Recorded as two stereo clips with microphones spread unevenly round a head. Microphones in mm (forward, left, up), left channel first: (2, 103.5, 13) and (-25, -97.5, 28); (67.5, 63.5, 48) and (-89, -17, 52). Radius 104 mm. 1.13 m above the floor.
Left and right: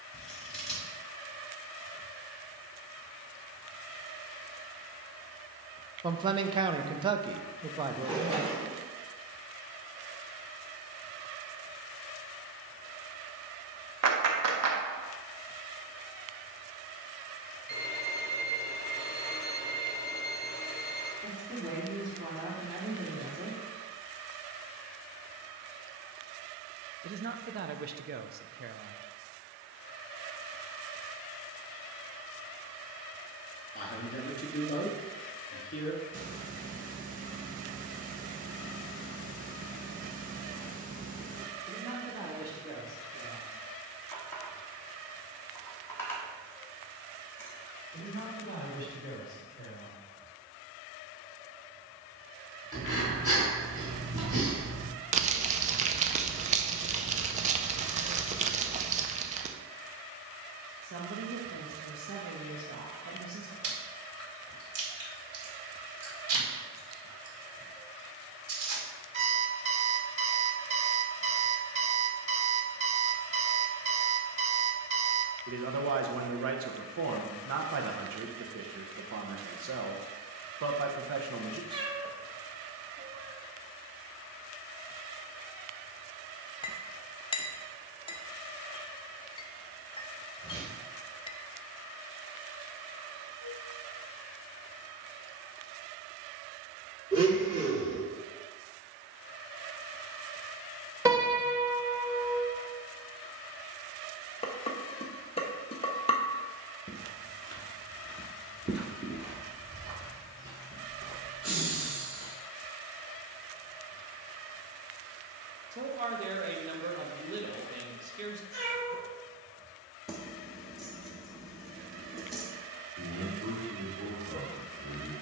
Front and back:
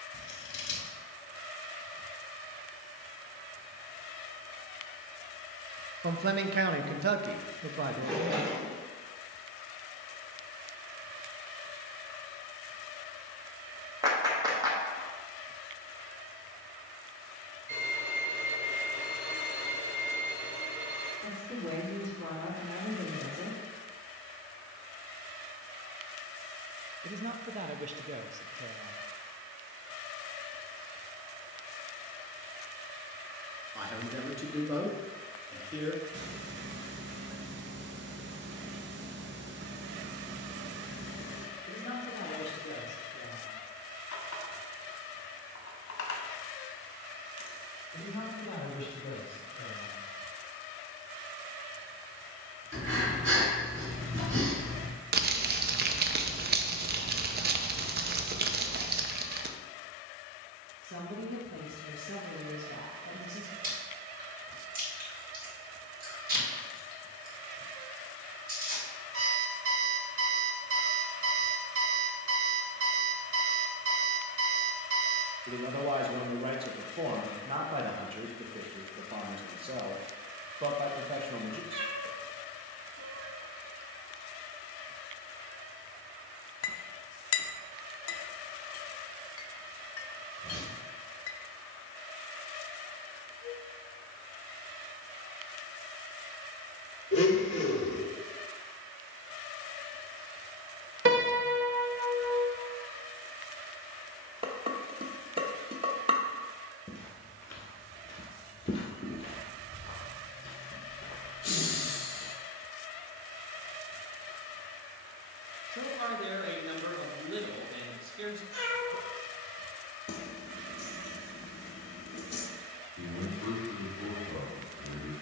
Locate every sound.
0.1 s scissors: 5° right, 1.7 m
6.0 s a man speaking: 165° right, 0.7 m
8.0 s a splash: 165° right, 2.5 m
14.0 s a clap: 80° right, 1.4 m
17.7 s a violin: 160° left, 3 m
21.2 s a woman speaking: 165° right, 3 m
27.0 s a man speaking: 120° right, 0.6 m
33.8 s a man speaking: 135° left, 1.6 m
36.1 s a hiss: 150° right, 0.8 m
41.7 s a man speaking: 25° right, 1.4 m
44.1 s a running tap: straight ahead, 1.5 m
47.9 s a man speaking: 60° right, 3 m
52.7 s breathing: 170° right, 3.5 m
55.1 s crumpling: 150° right, 0.7 m
60.8 s a woman speaking: 125° right, 1.1 m
63.6 s chewing: 110° right, 2 m
69.1 s an alarm clock: 155° right, 1.0 m
75.5 s a man speaking: 95° right, 1.1 m
81.7 s a cat meowing: 165° right, 1.0 m
86.6 s a clink: 15° left, 0.5 m
90.4 s a whoosh: 160° left, 3 m
93.4 s a flute: 45° right, 1.5 m
97.1 s a blender: 30° right, 2.5 m
101.0 s a piano: 170° right, 1.0 m
104.4 s dishes clattering: 145° left, 0.8 m
106.9 s footsteps: 110° left, 1.1 m; by 112.3 s 35° right, 3 m
111.4 s laughter: 10° right, 1.0 m
115.7 s a man speaking: 150° right, 1.3 m
118.5 s a cat meowing: 160° left, 3.5 m
120.1 s keys jangling: 10° right, 0.9 m
123.0 s a man speaking: 155° right, 2.5 m